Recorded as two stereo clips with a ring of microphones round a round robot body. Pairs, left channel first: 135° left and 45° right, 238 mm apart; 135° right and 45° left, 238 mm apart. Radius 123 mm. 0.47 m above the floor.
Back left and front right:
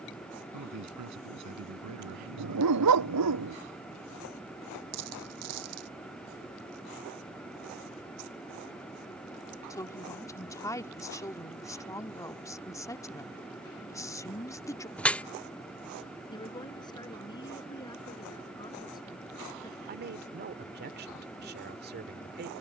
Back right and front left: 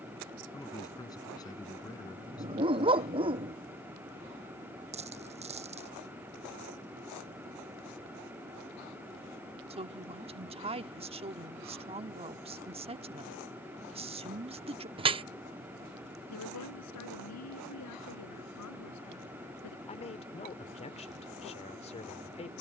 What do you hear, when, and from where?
0.5 s a man speaking: 60° right
2.4 s a dog barking: 25° right
4.9 s a dropped coin: 20° right
9.7 s a woman speaking: 75° left
15.0 s dripping: 60° left
16.3 s a woman speaking: 150° right
19.9 s a man speaking: 80° right